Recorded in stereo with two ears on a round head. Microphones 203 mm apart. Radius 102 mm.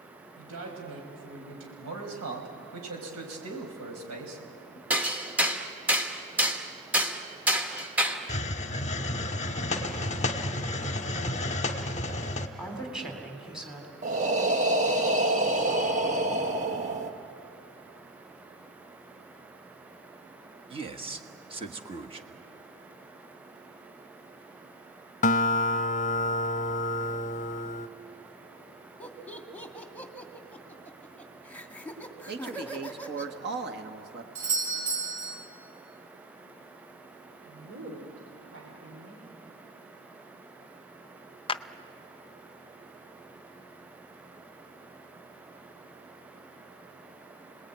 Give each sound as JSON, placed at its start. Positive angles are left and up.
{"t": 0.4, "sound": "a man speaking", "side_deg": -70, "distance_m": 6.0}
{"t": 1.8, "sound": "a man speaking", "side_deg": -85, "distance_m": 5.0}
{"t": 4.9, "sound": "hammering", "side_deg": -5, "distance_m": 1.2}
{"t": 8.3, "sound": "a hiss", "side_deg": 30, "distance_m": 1.0}
{"t": 12.6, "sound": "a woman speaking", "side_deg": -5, "distance_m": 3.5}
{"t": 14.0, "sound": "breathing", "side_deg": -35, "distance_m": 1.6}
{"t": 20.7, "sound": "a man speaking", "side_deg": -25, "distance_m": 1.6}
{"t": 25.2, "sound": "a guitar", "side_deg": 35, "distance_m": 0.9}
{"t": 29.0, "sound": "laughter", "side_deg": 5, "distance_m": 2.0}
{"t": 32.3, "sound": "a man speaking", "side_deg": -45, "distance_m": 1.9}
{"t": 34.4, "sound": "a doorbell", "side_deg": -75, "distance_m": 7.0}
{"t": 37.5, "sound": "a woman speaking", "side_deg": -60, "distance_m": 4.0}
{"t": 41.5, "sound": "a clap", "side_deg": 25, "distance_m": 0.6}